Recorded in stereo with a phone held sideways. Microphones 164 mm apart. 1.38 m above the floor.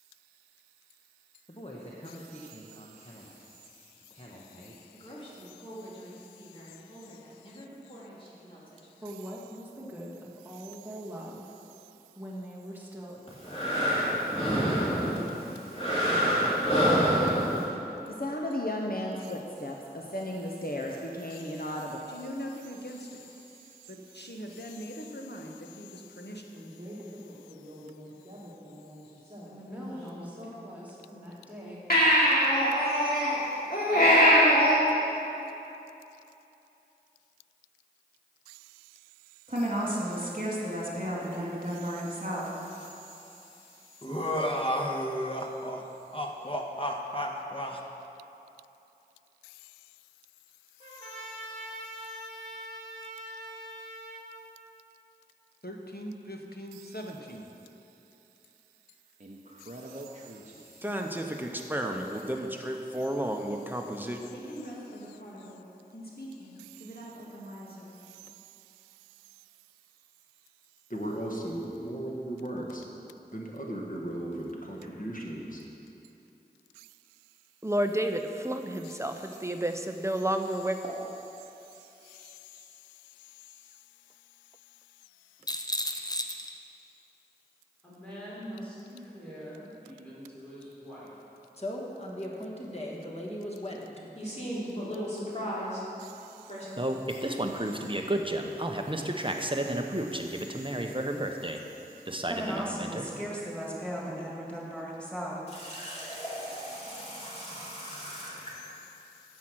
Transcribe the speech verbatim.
The boys had come to see me on camel, camel hay. Grocery pulled the joint Caesar and told her that never before had she felt such a For what was the good of all their love when they were still... The sound of a young man's footsteps ascending the stairs became inaudible. She knew nothing against it, but she had then made up her mind that he was pernicious. Melham, so it was from that day. Clement Austin was scarcely as pale as Henry Dunbar himself. Thirteen, fifteen, seventeen. Incredible treat. Scientific experiment will demonstrate before long what composition. There were also more remarks than other irrelevant contributions. Lord David flung himself into the abyss of no longer wicked. So, on the appointed day, the lady was wedded. He seemed but little surprised. Though, if this one proves to be a good gem, I'll have Mister Track set it in a brooch and give it to Mary for her birthday, decided the young inventor. Scarcely less pale than Henry Dunbar himself.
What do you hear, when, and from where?
1.5 s a man speaking: 35° left (ahead or behind), 0.9 m
4.9 s a woman speaking: 30° left (ahead or behind), 2.5 m
9.0 s a woman speaking: 10° right (ahead or behind), 1.6 m
13.3 s breathing: 35° left (ahead or behind), 2 m
18.1 s a woman speaking: 60° left (ahead or behind), 0.7 m
22.1 s a woman speaking: 85° left, 1.0 m
26.5 s a woman speaking: 35° right (ahead or behind), 1.9 m
29.5 s a woman speaking: 10° right (ahead or behind), 2.5 m
31.9 s a baby crying: 60° left (ahead or behind), 2 m
39.5 s a woman speaking: 50° right (ahead or behind), 2 m
44.0 s laughter: 30° left (ahead or behind), 1.0 m
50.8 s a trumpet: 45° right (ahead or behind), 1.2 m
55.6 s a man speaking: 70° left (ahead or behind), 1.0 m
59.2 s a man speaking: 45° right (ahead or behind), 0.7 m
60.8 s a man speaking: 10° right (ahead or behind), 0.6 m
64.3 s a woman speaking: 65° left (ahead or behind), 2 m
70.9 s a man speaking: 55° left (ahead or behind), 1.4 m
77.6 s a woman speaking: 15° right (ahead or behind), 0.5 m
80.8 s a pop: 60° right (ahead or behind), 1.4 m
85.5 s a rattle: 25° left (ahead or behind), 0.6 m
87.8 s a woman speaking: 5° left (ahead or behind), 4.5 m
91.6 s a man speaking: 40° left (ahead or behind), 1.4 m
94.2 s a woman speaking: 40° left (ahead or behind), 3 m
96.8 s a man speaking: 30° right (ahead or behind), 0.7 m
102.2 s a woman speaking: 5° left (ahead or behind), 2 m
105.5 s a running tap: 40° left (ahead or behind), 2.5 m